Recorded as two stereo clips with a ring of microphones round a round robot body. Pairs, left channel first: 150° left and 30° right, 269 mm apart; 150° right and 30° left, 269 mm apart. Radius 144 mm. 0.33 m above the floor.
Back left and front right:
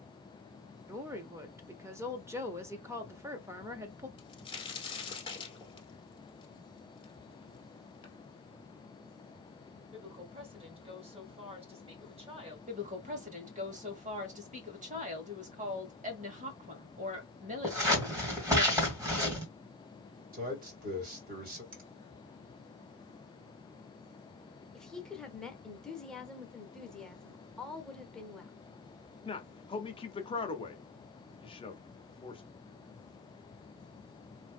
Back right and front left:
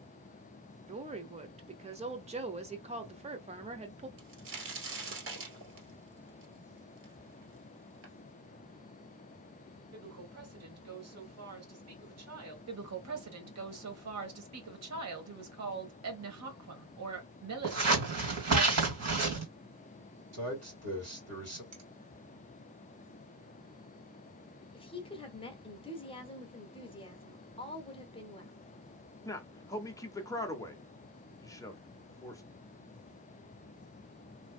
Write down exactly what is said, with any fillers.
Rory wouldn't, because old Joe, as he called the fur farmer, had pulled... Biblical precedent goes so far as to speak of a child. Biblical precedent goes so far as to speak of a child who was called Ebne Hakwa, or Melech. Besides this, there is... If he could have met enthusiasm with enthusiasm, all would have been well. Now, help me keep the crowd away. He shoved me, forced me.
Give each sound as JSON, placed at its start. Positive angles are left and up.
{"t": 0.9, "sound": "a woman speaking", "azimuth_deg": 35, "distance_m": 0.8}
{"t": 4.2, "sound": "a crack", "azimuth_deg": 75, "distance_m": 1.5}
{"t": 9.9, "sound": "a woman speaking", "azimuth_deg": 35, "distance_m": 2.0}
{"t": 12.7, "sound": "a woman speaking", "azimuth_deg": 30, "distance_m": 1.5}
{"t": 17.6, "sound": "scissors", "azimuth_deg": 45, "distance_m": 2.0}
{"t": 20.3, "sound": "a man speaking", "azimuth_deg": 20, "distance_m": 2.5}
{"t": 21.7, "sound": "a finger snap", "azimuth_deg": 25, "distance_m": 2.5}
{"t": 24.7, "sound": "a woman speaking", "azimuth_deg": -125, "distance_m": 1.0}
{"t": 29.2, "sound": "a man speaking", "azimuth_deg": 160, "distance_m": 0.8}